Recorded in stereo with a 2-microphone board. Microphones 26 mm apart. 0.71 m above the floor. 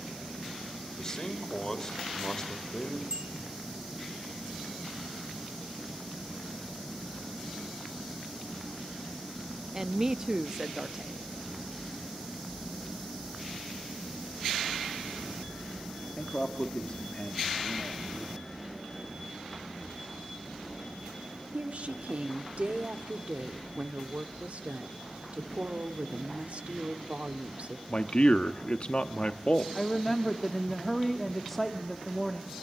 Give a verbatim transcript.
The same cause must have been And me too, said D'Artagnan. Pencroft looked at his companion. Here she came day after day when her work was done to pore over the nasty old volumes of... My dear, it's not my fault. I remembered that in the hurry and excitement of the morning,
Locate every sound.
0.9 s a man speaking: 25° left (ahead or behind), 2 m
3.1 s a bicycle bell: 65° right (ahead or behind), 4 m
9.7 s a woman speaking: 20° right (ahead or behind), 0.6 m
16.2 s a man speaking: 45° left (ahead or behind), 1.3 m
21.5 s a woman speaking: 60° right (ahead or behind), 1.6 m
27.9 s a man speaking: 45° left (ahead or behind), 0.8 m
29.8 s a woman speaking: 10° left (ahead or behind), 1.1 m